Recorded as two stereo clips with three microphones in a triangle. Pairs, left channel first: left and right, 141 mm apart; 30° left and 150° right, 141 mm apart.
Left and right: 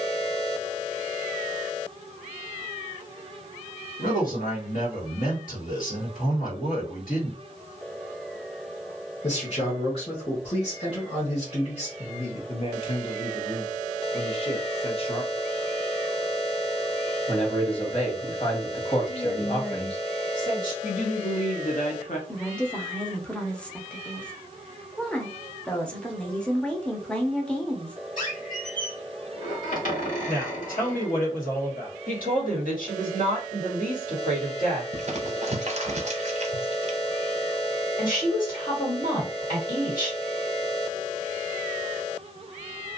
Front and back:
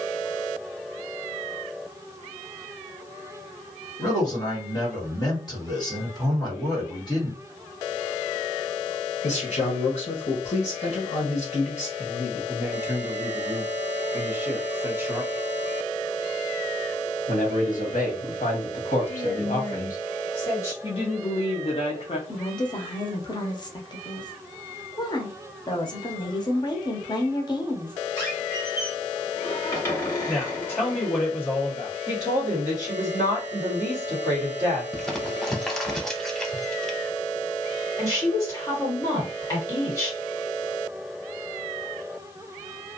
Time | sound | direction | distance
4.0 | a man speaking | 90° left | 1.7 m
9.2 | a man speaking | 55° left | 1.1 m
12.5 | a man speaking | 135° left | 1.0 m
17.3 | a man speaking | 45° left | 1.2 m
19.1 | a woman speaking | 95° left | 2 m
20.8 | a woman speaking | 75° left | 0.7 m
22.3 | a woman speaking | 15° left | 0.6 m
28.2 | a squeak | 100° left | 1.8 m
30.3 | a woman speaking | 105° left | 1.7 m
32.1 | a woman speaking | 95° left | 1.8 m
34.9 | crumpling | 55° right | 0.6 m
38.0 | a woman speaking | 95° left | 1.9 m